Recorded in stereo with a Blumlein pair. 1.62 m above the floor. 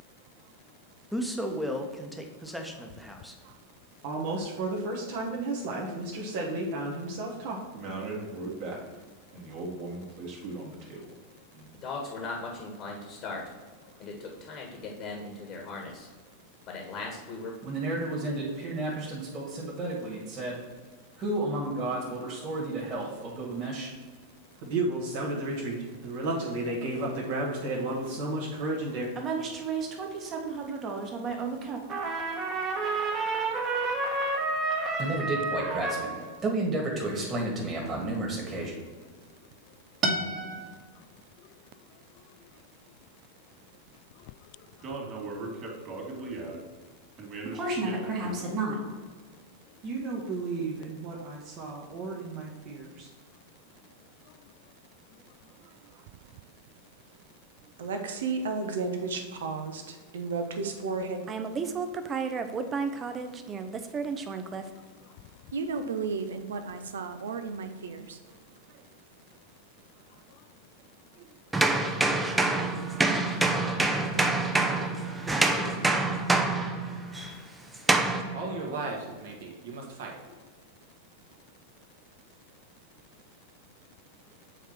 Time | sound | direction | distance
1.1 | a man speaking | straight ahead | 1.2 m
4.0 | a woman speaking | 50° right | 1.3 m
7.7 | a man speaking | 45° right | 2 m
11.7 | a man speaking | 35° left | 1.6 m
17.6 | a man speaking | 25° right | 2 m
24.6 | a man speaking | 45° right | 1.6 m
29.1 | a woman speaking | 30° right | 1.5 m
31.9 | a trumpet | 30° right | 1.5 m
35.0 | a man speaking | 20° right | 2.0 m
40.0 | a guitar | 30° right | 2.5 m
44.8 | a man speaking | 30° right | 2.5 m
47.5 | a woman speaking | 30° right | 2.5 m
49.8 | a woman speaking | 35° right | 1.3 m
57.8 | a woman speaking | 60° right | 1.0 m
61.3 | a woman speaking | 25° right | 0.8 m
65.5 | a woman speaking | 65° right | 0.8 m
71.5 | hammering | 10° right | 0.8 m
78.3 | a man speaking | 55° right | 1.7 m